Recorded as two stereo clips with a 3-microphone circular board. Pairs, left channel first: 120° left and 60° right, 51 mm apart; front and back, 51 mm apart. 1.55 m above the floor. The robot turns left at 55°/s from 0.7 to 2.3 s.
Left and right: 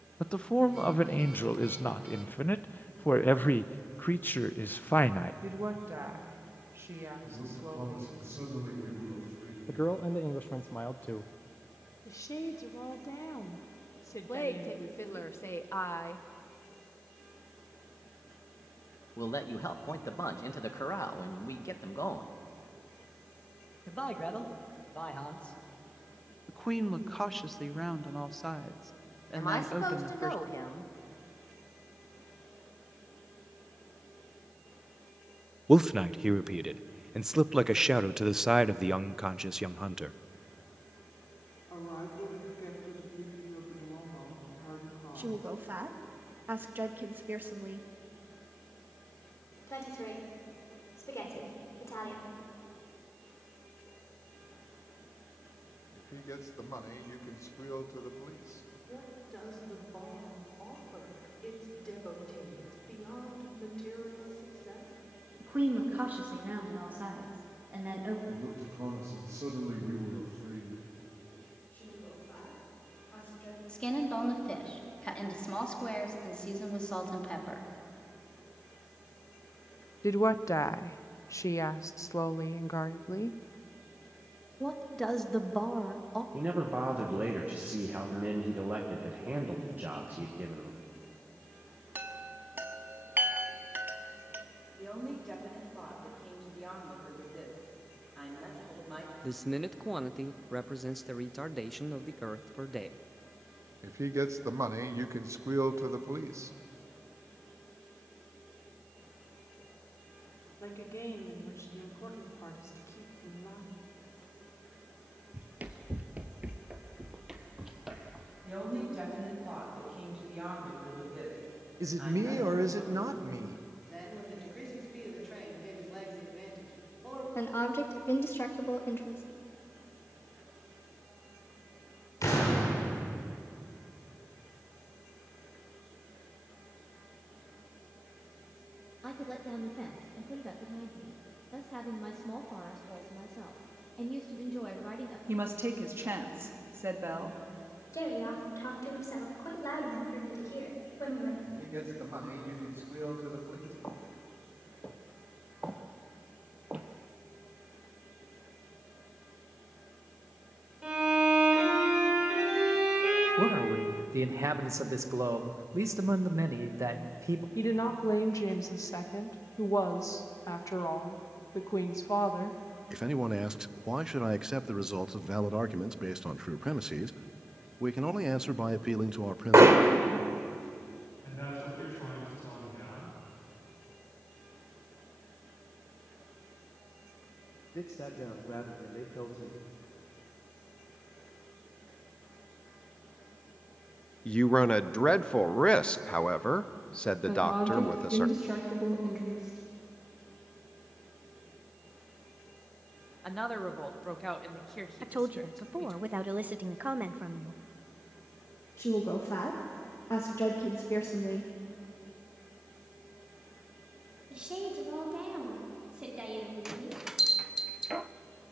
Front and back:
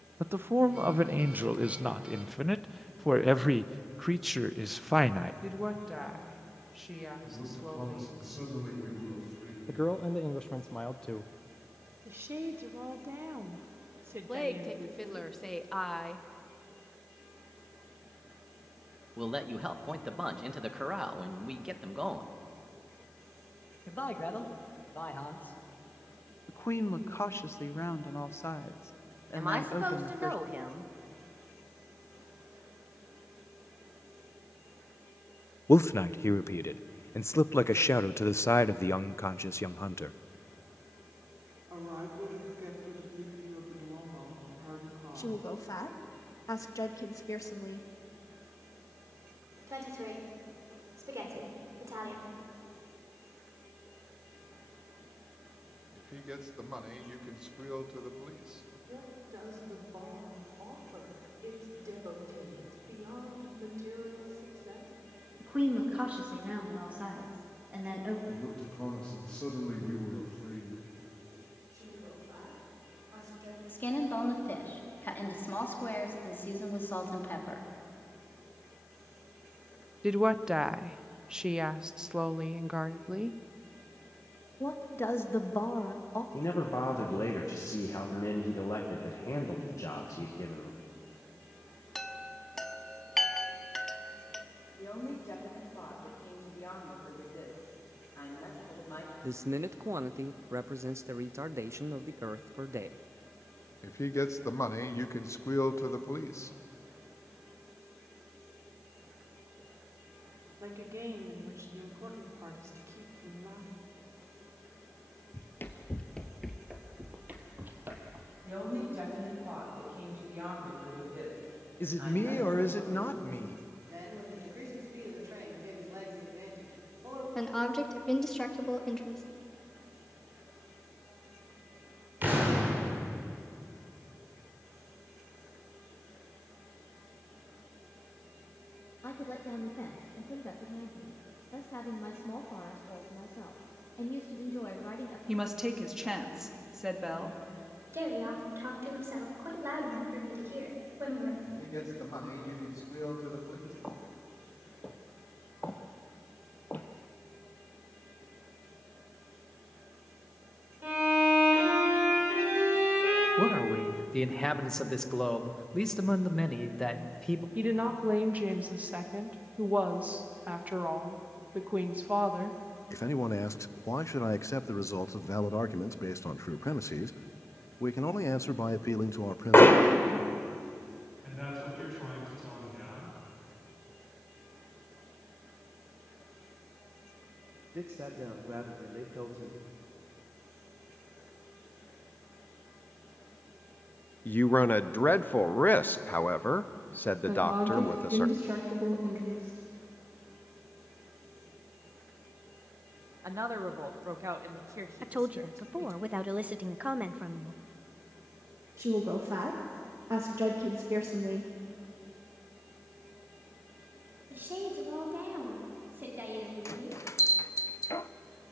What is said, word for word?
But the form of an angel is not infinite, for every creature is finite. Did what die? She asked slowly. The girl and the Englishman smiled too. The shades are all down, said Plague take the fiddler, say I. We'll let you help point the bunch into the corral when we get them going. Goodbye, Gretel. Goodbye, Hans. The queen looked cautiously round on all sides. Am I supposed to know him? Wolf Knight, he repeated, and slipped like a shadow to the side of the unconscious young hunter. She will go fat? Asked Judkins fearsomely. Twenty-three. Spaghetti. Italian. If he gets the money, you can squeal to the police. What does the bomb offer? It's devotees beyond material success. The queen looked cautiously round on all sides, and then opened. Looked upon us, and suddenly we were afraid. Should we go fat? Skin and bone of fish, cut into small squares and seasoned with salt and pepper. Did what die? She asked slowly and guardedly. What does the bar offer? He never bothered later to see how the men he'd elected had handled the jobs he'd given them. The only definite thought that came to the onlooker was this. I'm much ahead of my... This minute quantity represents the retardation of the Earth per day. If he gets the money, you can squeal to the police. Like a game in which the important part is to keep them lying. The only definite thought that came to the onlooker was this. Is it me or is it not me? Then, with the increasing speed of the train, gave his legs the advantage. Or an object of indestructible interest. I could let down the fence and put it up behind me, thus having my small forest all to myself, and used to enjoy riding up. He must take his chance, said Belle. Jerry often talked to himself quite loud enough for me to hear when we were... If he gets the money, you can squeal to the police. What are we, the inhabitants of this globe, least among the many that people... He did not blame James the Second, who was, after all, the Queen's father. If anyone asks, why should I accept the results of valid arguments based on true premises, we can only answer by appealing to our principle. And that's what you're trying to tell me now? Dick sat down rather than they fell to. You run a dreadful risk, however, said the but doctor with a certain... Another revolt broke out in the Kirche. I told you before without eliciting a comment from you. She will go fat? Asked Judkins fearsomely. The shades are all down, said Diana.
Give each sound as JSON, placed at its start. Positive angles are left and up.
{"t": 0.2, "sound": "a man speaking", "azimuth_deg": 180, "distance_m": 0.6}
{"t": 5.4, "sound": "a woman speaking", "azimuth_deg": -95, "distance_m": 2.5}
{"t": 7.2, "sound": "a man speaking", "azimuth_deg": -100, "distance_m": 7.0}
{"t": 9.7, "sound": "a man speaking", "azimuth_deg": 70, "distance_m": 0.6}
{"t": 12.1, "sound": "a woman speaking", "azimuth_deg": 135, "distance_m": 1.4}
{"t": 14.3, "sound": "a woman speaking", "azimuth_deg": 80, "distance_m": 1.3}
{"t": 19.2, "sound": "a man speaking", "azimuth_deg": 100, "distance_m": 1.6}
{"t": 23.9, "sound": "a man speaking", "azimuth_deg": 55, "distance_m": 2.0}
{"t": 26.5, "sound": "a woman speaking", "azimuth_deg": 35, "distance_m": 1.0}
{"t": 29.4, "sound": "a woman speaking", "azimuth_deg": 120, "distance_m": 1.7}
{"t": 35.7, "sound": "a man speaking", "azimuth_deg": 20, "distance_m": 0.5}
{"t": 41.7, "sound": "a woman speaking", "azimuth_deg": 145, "distance_m": 3.5}
{"t": 45.1, "sound": "a woman speaking", "azimuth_deg": -5, "distance_m": 2.0}
{"t": 49.7, "sound": "a woman speaking", "azimuth_deg": 150, "distance_m": 5.0}
{"t": 56.0, "sound": "a man speaking", "azimuth_deg": 100, "distance_m": 1.7}
{"t": 58.9, "sound": "a woman speaking", "azimuth_deg": -160, "distance_m": 5.0}
{"t": 65.4, "sound": "a woman speaking", "azimuth_deg": -115, "distance_m": 2.5}
{"t": 68.3, "sound": "a man speaking", "azimuth_deg": -80, "distance_m": 3.0}
{"t": 71.7, "sound": "a woman speaking", "azimuth_deg": 180, "distance_m": 9.5}
{"t": 73.7, "sound": "a woman speaking", "azimuth_deg": 50, "distance_m": 3.0}
{"t": 80.0, "sound": "a woman speaking", "azimuth_deg": 100, "distance_m": 0.7}
{"t": 84.6, "sound": "a woman speaking", "azimuth_deg": 40, "distance_m": 1.9}
{"t": 86.3, "sound": "a man speaking", "azimuth_deg": 0, "distance_m": 1.9}
{"t": 92.0, "sound": "a chime", "azimuth_deg": -85, "distance_m": 1.2}
{"t": 94.8, "sound": "a woman speaking", "azimuth_deg": 40, "distance_m": 3.5}
{"t": 99.2, "sound": "a man speaking", "azimuth_deg": -150, "distance_m": 0.6}
{"t": 103.8, "sound": "a man speaking", "azimuth_deg": -30, "distance_m": 1.2}
{"t": 110.6, "sound": "a woman speaking", "azimuth_deg": 150, "distance_m": 3.5}
{"t": 115.3, "sound": "running footsteps", "azimuth_deg": -10, "distance_m": 2.0}
{"t": 118.4, "sound": "a woman speaking", "azimuth_deg": -135, "distance_m": 9.5}
{"t": 121.8, "sound": "a man speaking", "azimuth_deg": -50, "distance_m": 1.6}
{"t": 123.9, "sound": "a man speaking", "azimuth_deg": -155, "distance_m": 5.0}
{"t": 127.3, "sound": "a woman speaking", "azimuth_deg": 80, "distance_m": 2.0}
{"t": 132.2, "sound": "an explosion", "azimuth_deg": 125, "distance_m": 6.0}
{"t": 139.0, "sound": "a woman speaking", "azimuth_deg": 40, "distance_m": 1.9}
{"t": 145.3, "sound": "a woman speaking", "azimuth_deg": -100, "distance_m": 2.5}
{"t": 147.9, "sound": "a woman speaking", "azimuth_deg": 135, "distance_m": 6.0}
{"t": 151.4, "sound": "a man speaking", "azimuth_deg": -20, "distance_m": 7.5}
{"t": 153.8, "sound": "footsteps", "azimuth_deg": 90, "distance_m": 2.5}
{"t": 160.8, "sound": "a violin", "azimuth_deg": -130, "distance_m": 7.0}
{"t": 163.4, "sound": "a man speaking", "azimuth_deg": -80, "distance_m": 1.6}
{"t": 167.6, "sound": "a woman speaking", "azimuth_deg": 115, "distance_m": 2.0}
{"t": 172.9, "sound": "a man speaking", "azimuth_deg": 20, "distance_m": 0.8}
{"t": 179.5, "sound": "hammering", "azimuth_deg": -45, "distance_m": 2.0}
{"t": 181.2, "sound": "a man speaking", "azimuth_deg": 90, "distance_m": 8.5}
{"t": 187.7, "sound": "a man speaking", "azimuth_deg": 140, "distance_m": 1.8}
{"t": 194.2, "sound": "a man speaking", "azimuth_deg": 50, "distance_m": 0.8}
{"t": 197.3, "sound": "a woman speaking", "azimuth_deg": -140, "distance_m": 2.5}
{"t": 203.2, "sound": "a woman speaking", "azimuth_deg": -155, "distance_m": 1.8}
{"t": 205.0, "sound": "a woman speaking", "azimuth_deg": -120, "distance_m": 1.0}
{"t": 208.8, "sound": "a woman speaking", "azimuth_deg": 150, "distance_m": 2.0}
{"t": 214.3, "sound": "a woman speaking", "azimuth_deg": -130, "distance_m": 4.5}
{"t": 216.7, "sound": "a bell", "azimuth_deg": 25, "distance_m": 0.6}